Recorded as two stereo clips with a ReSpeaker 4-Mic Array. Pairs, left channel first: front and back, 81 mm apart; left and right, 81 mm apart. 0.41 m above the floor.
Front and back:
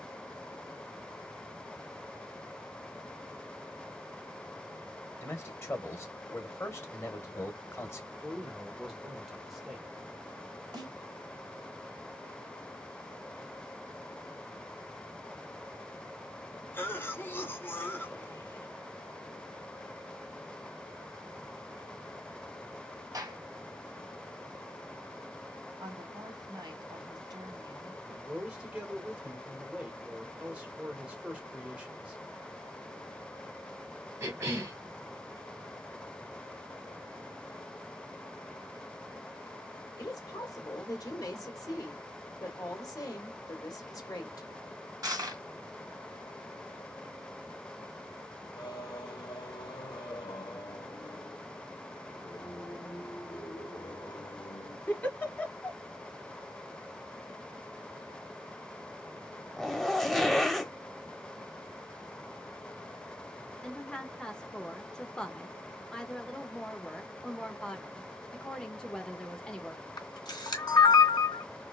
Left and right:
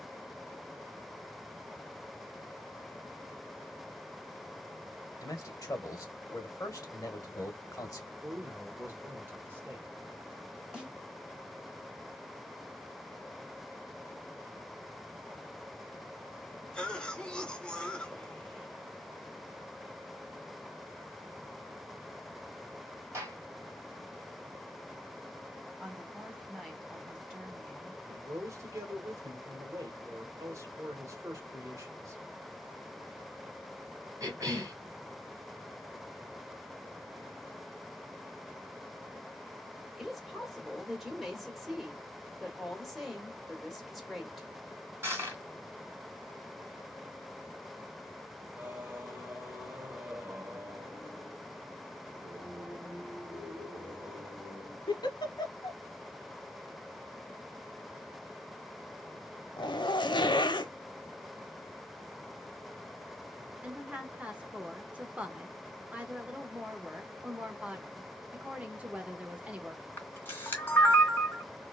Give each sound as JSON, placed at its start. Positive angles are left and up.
{"t": 5.2, "sound": "a man speaking", "azimuth_deg": 55, "distance_m": 1.6}
{"t": 8.2, "sound": "a man speaking", "azimuth_deg": -100, "distance_m": 1.4}
{"t": 10.7, "sound": "a snare drum", "azimuth_deg": -165, "distance_m": 1.9}
{"t": 16.7, "sound": "a cough", "azimuth_deg": 25, "distance_m": 1.0}
{"t": 23.1, "sound": "a gunshot", "azimuth_deg": -140, "distance_m": 2.0}
{"t": 25.8, "sound": "a woman speaking", "azimuth_deg": -170, "distance_m": 2.5}
{"t": 28.1, "sound": "a man speaking", "azimuth_deg": -115, "distance_m": 1.6}
{"t": 34.2, "sound": "a cough", "azimuth_deg": -130, "distance_m": 2.5}
{"t": 40.0, "sound": "a woman speaking", "azimuth_deg": -5, "distance_m": 1.6}
{"t": 45.0, "sound": "crushing", "azimuth_deg": -145, "distance_m": 2.0}
{"t": 48.5, "sound": "singing", "azimuth_deg": -25, "distance_m": 1.1}
{"t": 54.9, "sound": "a giggle", "azimuth_deg": 70, "distance_m": 0.8}
{"t": 59.6, "sound": "a zipper", "azimuth_deg": 90, "distance_m": 0.7}
{"t": 63.6, "sound": "a woman speaking", "azimuth_deg": -65, "distance_m": 0.8}
{"t": 70.0, "sound": "a camera shutter", "azimuth_deg": 30, "distance_m": 1.4}